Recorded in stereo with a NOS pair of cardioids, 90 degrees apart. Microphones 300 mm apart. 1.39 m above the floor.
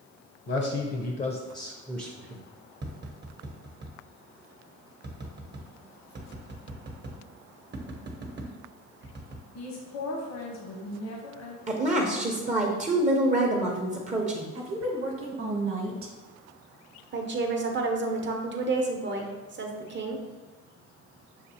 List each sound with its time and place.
0.5 s a man speaking: 55° left, 0.9 m; by 2.4 s 30° right, 0.7 m
2.8 s tapping: 35° right, 0.9 m
9.6 s a woman speaking: 65° left, 1.0 m
11.7 s a woman speaking: 25° right, 0.7 m
14.6 s a woman speaking: 45° right, 1.1 m
17.1 s a woman speaking: 40° right, 0.9 m